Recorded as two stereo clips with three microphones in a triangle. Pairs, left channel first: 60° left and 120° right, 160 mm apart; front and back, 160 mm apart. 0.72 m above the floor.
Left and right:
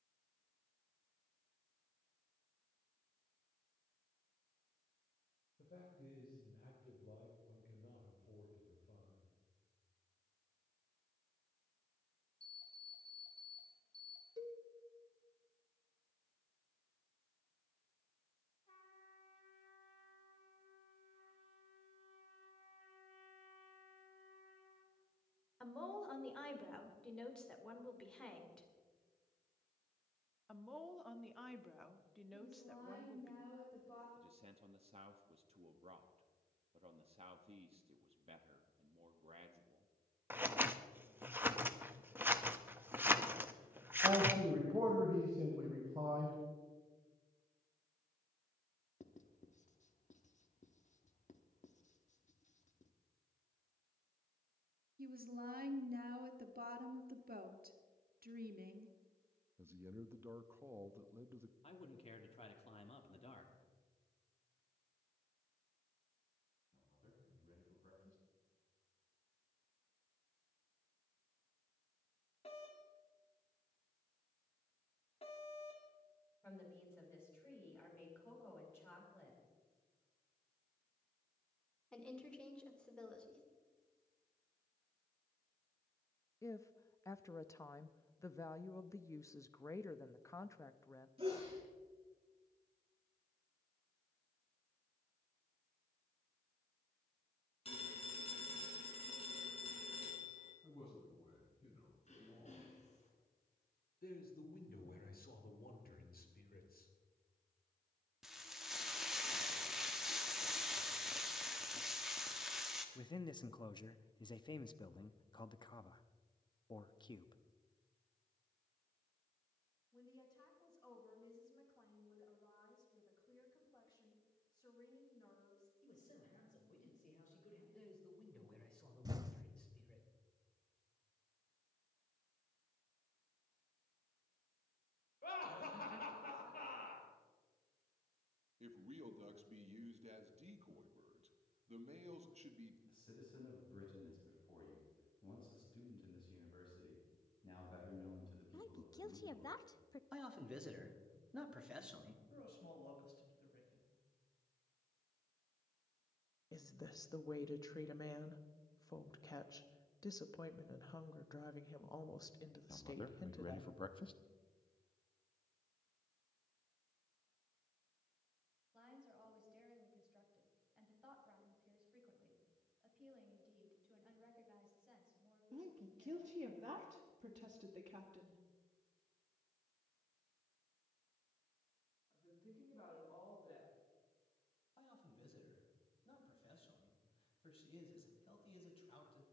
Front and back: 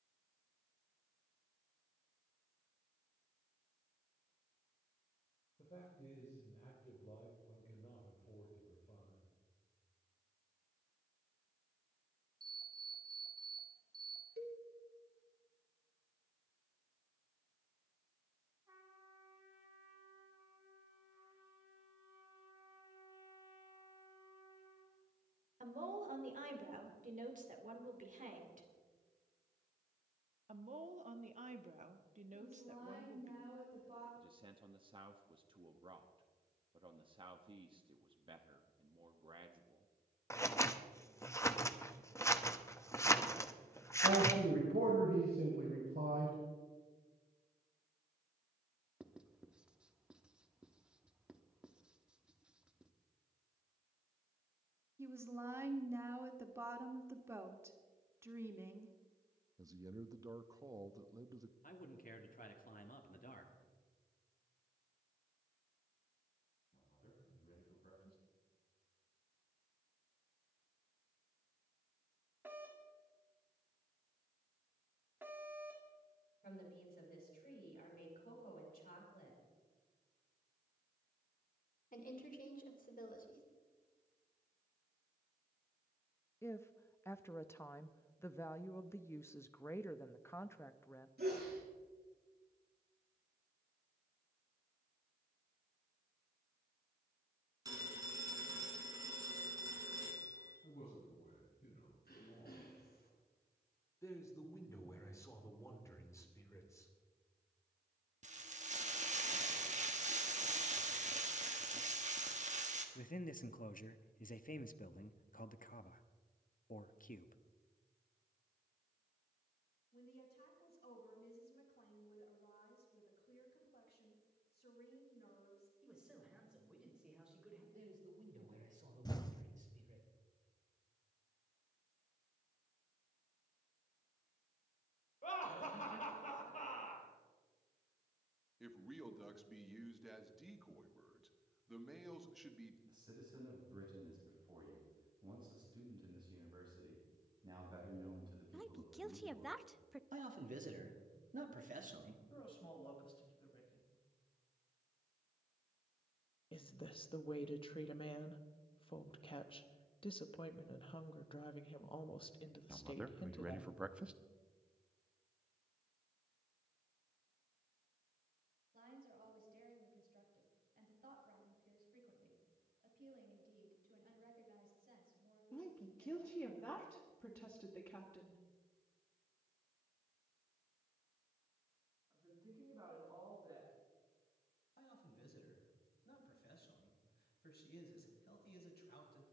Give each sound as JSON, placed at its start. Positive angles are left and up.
{"t": 5.6, "sound": "a man speaking", "azimuth_deg": 45, "distance_m": 3.0}
{"t": 12.4, "sound": "an alarm clock", "azimuth_deg": 115, "distance_m": 3.0}
{"t": 14.4, "sound": "a cowbell", "azimuth_deg": 175, "distance_m": 1.8}
{"t": 18.7, "sound": "a trumpet", "azimuth_deg": 110, "distance_m": 5.0}
{"t": 25.6, "sound": "a woman speaking", "azimuth_deg": 145, "distance_m": 2.5}
{"t": 30.5, "sound": "a woman speaking", "azimuth_deg": 150, "distance_m": 1.2}
{"t": 32.3, "sound": "a woman speaking", "azimuth_deg": 130, "distance_m": 3.5}
{"t": 34.2, "sound": "a man speaking", "azimuth_deg": -140, "distance_m": 0.8}
{"t": 40.3, "sound": "scissors", "azimuth_deg": -55, "distance_m": 0.7}
{"t": 44.0, "sound": "a man speaking", "azimuth_deg": 170, "distance_m": 3.0}
{"t": 49.0, "sound": "writing", "azimuth_deg": 95, "distance_m": 0.8}
{"t": 55.0, "sound": "a woman speaking", "azimuth_deg": -105, "distance_m": 1.3}
{"t": 59.6, "sound": "a man speaking", "azimuth_deg": -165, "distance_m": 0.7}
{"t": 61.6, "sound": "a man speaking", "azimuth_deg": 15, "distance_m": 1.7}
{"t": 66.7, "sound": "a man speaking", "azimuth_deg": 20, "distance_m": 7.5}
{"t": 72.4, "sound": "a doorbell", "azimuth_deg": 105, "distance_m": 1.8}
{"t": 76.4, "sound": "a woman speaking", "azimuth_deg": -15, "distance_m": 5.0}
{"t": 81.9, "sound": "a woman speaking", "azimuth_deg": -25, "distance_m": 2.5}
{"t": 86.4, "sound": "a woman speaking", "azimuth_deg": 35, "distance_m": 0.5}
{"t": 91.2, "sound": "a sneeze", "azimuth_deg": -175, "distance_m": 7.5}
{"t": 97.7, "sound": "a phone ringing", "azimuth_deg": 110, "distance_m": 4.0}
{"t": 100.6, "sound": "a man speaking", "azimuth_deg": 15, "distance_m": 6.5}
{"t": 102.0, "sound": "throat clearing", "azimuth_deg": 15, "distance_m": 3.0}
{"t": 104.0, "sound": "a man speaking", "azimuth_deg": 70, "distance_m": 2.5}
{"t": 108.2, "sound": "frying", "azimuth_deg": 155, "distance_m": 1.5}
{"t": 113.0, "sound": "a man speaking", "azimuth_deg": 0, "distance_m": 0.7}
{"t": 119.9, "sound": "a woman speaking", "azimuth_deg": -5, "distance_m": 4.5}
{"t": 125.8, "sound": "a man speaking", "azimuth_deg": 95, "distance_m": 3.0}
{"t": 127.7, "sound": "a man speaking", "azimuth_deg": 145, "distance_m": 4.0}
{"t": 129.1, "sound": "an explosion", "azimuth_deg": -60, "distance_m": 0.7}
{"t": 135.2, "sound": "laughter", "azimuth_deg": 40, "distance_m": 2.5}
{"t": 138.6, "sound": "a man speaking", "azimuth_deg": -90, "distance_m": 1.3}
{"t": 142.9, "sound": "a man speaking", "azimuth_deg": 120, "distance_m": 4.5}
{"t": 148.5, "sound": "a woman speaking", "azimuth_deg": 90, "distance_m": 0.5}
{"t": 150.1, "sound": "a man speaking", "azimuth_deg": 155, "distance_m": 1.8}
{"t": 152.3, "sound": "a man speaking", "azimuth_deg": 60, "distance_m": 4.0}
{"t": 156.5, "sound": "a woman speaking", "azimuth_deg": 15, "distance_m": 0.9}
{"t": 162.7, "sound": "a man speaking", "azimuth_deg": 100, "distance_m": 0.9}
{"t": 168.7, "sound": "a woman speaking", "azimuth_deg": 155, "distance_m": 4.5}
{"t": 175.5, "sound": "a woman speaking", "azimuth_deg": -65, "distance_m": 1.7}
{"t": 182.1, "sound": "a woman speaking", "azimuth_deg": 115, "distance_m": 8.0}
{"t": 184.8, "sound": "a man speaking", "azimuth_deg": 5, "distance_m": 4.0}